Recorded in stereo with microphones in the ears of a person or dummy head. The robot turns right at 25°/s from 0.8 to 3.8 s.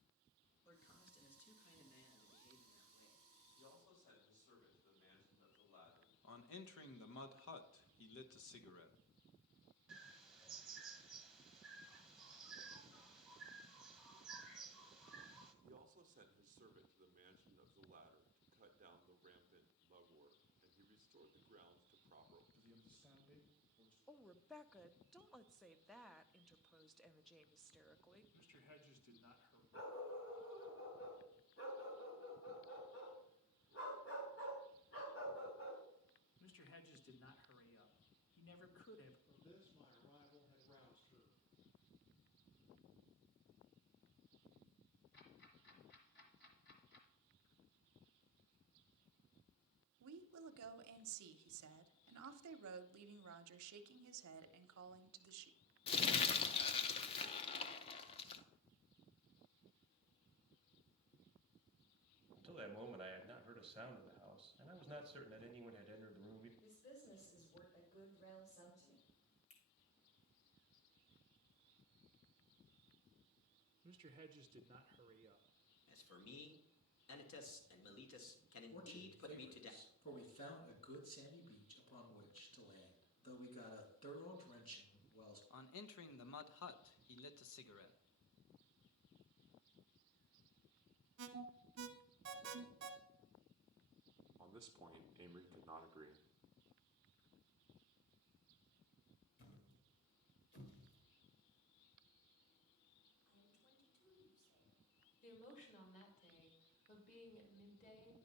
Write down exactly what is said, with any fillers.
Lord Conniston is too kind a man to behave in that way. He also sent his servant to the mansion of the latter. On entering the mud hut, he lit a cigarette. He also sent his servant to the mansion of the latter to cut down the rampant mugwort, and he restored the grounds to proper. Do you understand me? Oh, Rebecca, don't let's say that, interposed Emma Jane hysterically. Mister Hedges did not hurt me. Mister Hedges did not hurry up. He never could have. For this, my arrival had roused her. We will go and see, he said, and off they rode, leaving Roger shaking his head and calling to the sheep. Until that moment, I had not heard a sound in the house, and I was not certain that anyone had entered the room. This business is worth a good round sum to me. Mister Hedges did not hurry up. As for me, Anytus and Miletus can indeed put me to death. For we found a good sandy beach upon which to land, though we got a thorough drenching whilst... On entering the mud hut, he lit a cigarette. On this point, Amory could not agree. I am twenty-two, you say? The emotion on that day of being at midday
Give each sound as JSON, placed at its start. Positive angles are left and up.
{"t": 0.7, "sound": "a man speaking", "azimuth_deg": 20, "distance_m": 2.5}
{"t": 3.5, "sound": "a man speaking", "side_deg": 85, "distance_m": 5.5}
{"t": 6.2, "sound": "a man speaking", "side_deg": 70, "distance_m": 1.0}
{"t": 9.9, "sound": "a bird", "side_deg": 0, "distance_m": 0.9}
{"t": 15.6, "sound": "a man speaking", "side_deg": -40, "distance_m": 0.8}
{"t": 22.5, "sound": "a man speaking", "side_deg": 5, "distance_m": 1.1}
{"t": 24.1, "sound": "a woman speaking", "side_deg": 0, "distance_m": 0.6}
{"t": 28.3, "sound": "a man speaking", "side_deg": 85, "distance_m": 1.7}
{"t": 29.7, "sound": "a dog barking", "side_deg": 65, "distance_m": 3.5}
{"t": 36.4, "sound": "a man speaking", "side_deg": 60, "distance_m": 1.4}
{"t": 39.3, "sound": "a man speaking", "side_deg": 30, "distance_m": 3.0}
{"t": 45.1, "sound": "ticking", "side_deg": 50, "distance_m": 1.8}
{"t": 50.0, "sound": "a woman speaking", "side_deg": -80, "distance_m": 0.8}
{"t": 55.9, "sound": "crumpling", "side_deg": 30, "distance_m": 0.6}
{"t": 62.4, "sound": "a man speaking", "side_deg": -5, "distance_m": 0.8}
{"t": 66.6, "sound": "a woman speaking", "side_deg": 35, "distance_m": 2.5}
{"t": 69.5, "sound": "a finger snap", "side_deg": 35, "distance_m": 2.0}
{"t": 73.8, "sound": "a man speaking", "side_deg": -20, "distance_m": 0.5}
{"t": 75.9, "sound": "a man speaking", "side_deg": 65, "distance_m": 1.9}
{"t": 78.7, "sound": "a man speaking", "side_deg": 40, "distance_m": 3.0}
{"t": 85.5, "sound": "a man speaking", "side_deg": 80, "distance_m": 0.8}
{"t": 91.2, "sound": "an alarm", "side_deg": -70, "distance_m": 1.1}
{"t": 94.4, "sound": "a man speaking", "side_deg": -20, "distance_m": 0.7}
{"t": 99.4, "sound": "a thud", "side_deg": 50, "distance_m": 1.8}
{"t": 103.2, "sound": "a woman speaking", "side_deg": 85, "distance_m": 6.0}
{"t": 105.2, "sound": "a woman speaking", "side_deg": 40, "distance_m": 2.5}